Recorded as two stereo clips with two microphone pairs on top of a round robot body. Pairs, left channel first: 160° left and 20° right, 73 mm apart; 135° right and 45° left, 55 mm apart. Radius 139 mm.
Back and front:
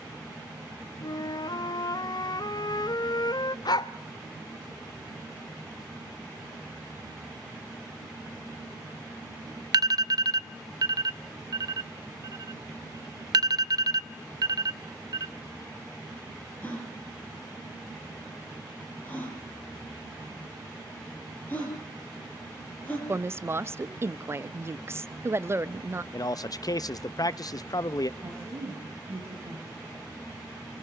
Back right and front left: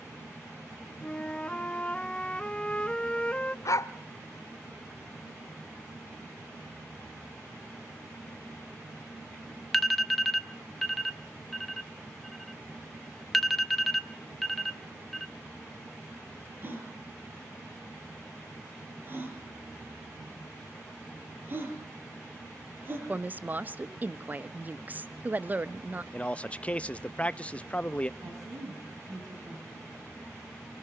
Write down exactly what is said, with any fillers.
For Miss Moss, inquired Nukes, who had learned not. In all such cases, the practice is probably.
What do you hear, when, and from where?
1.0 s a flute: 150° left, 1.1 m
3.6 s a dog barking: 170° right, 0.8 m
9.7 s an alarm: 50° right, 0.9 m
16.6 s a gasp: 95° left, 7 m
23.1 s a woman speaking: 10° left, 1.1 m
26.1 s a man speaking: 155° left, 0.6 m
28.2 s a woman speaking: 40° left, 6.5 m